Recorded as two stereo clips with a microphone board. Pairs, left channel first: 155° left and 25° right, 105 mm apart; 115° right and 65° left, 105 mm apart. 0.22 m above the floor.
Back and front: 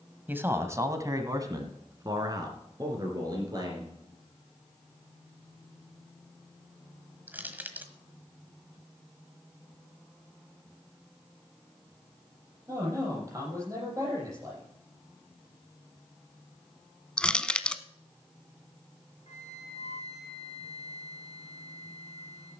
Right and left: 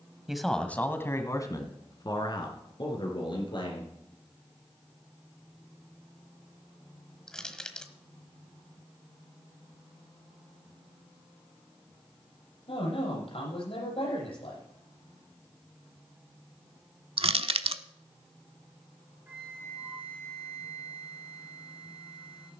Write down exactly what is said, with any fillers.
He saw a solitary horseman, far out, over the rolling plain. Oh no, Tom was never better in his life.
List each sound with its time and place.
0.3 s a man speaking: 10° right, 1.2 m; by 3.9 s 75° right, 4.5 m
7.3 s crushing: 45° right, 1.4 m
12.7 s a man speaking: 85° right, 8 m
17.2 s crushing: 75° left, 0.6 m
19.3 s a flute: 140° left, 3 m